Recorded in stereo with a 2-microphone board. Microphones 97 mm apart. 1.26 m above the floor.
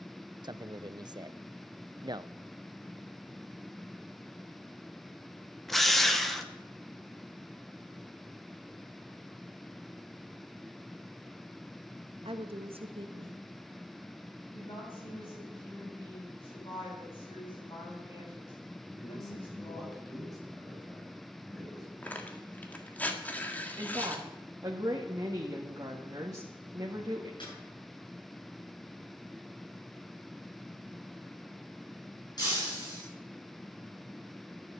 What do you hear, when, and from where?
0.4 s a man speaking: 50° right (ahead or behind), 0.5 m
5.7 s a drill: 5° left (ahead or behind), 1.2 m
12.2 s a woman speaking: 80° right, 1.5 m
14.5 s a woman speaking: 75° left (ahead or behind), 8 m
18.9 s a man speaking: 5° left (ahead or behind), 8 m
22.0 s tearing paper: 15° left (ahead or behind), 1.7 m
23.8 s a woman speaking: 40° right (ahead or behind), 1.9 m
27.4 s a snare drum: 55° left (ahead or behind), 9.5 m
32.4 s breaking glass: 45° left (ahead or behind), 8 m